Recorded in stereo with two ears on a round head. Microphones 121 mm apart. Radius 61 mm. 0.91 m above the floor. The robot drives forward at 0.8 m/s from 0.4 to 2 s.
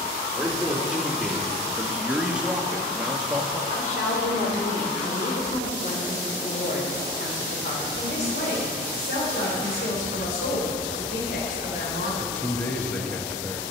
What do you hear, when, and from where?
0.3 s a man speaking: 5° right (ahead or behind), 3 m; by 3.6 s 10° right (ahead or behind), 1.5 m
3.7 s a woman speaking: 60° left (ahead or behind), 3 m
8.0 s a man speaking: 80° left, 4.5 m
12.2 s a man speaking: 15° left (ahead or behind), 1.4 m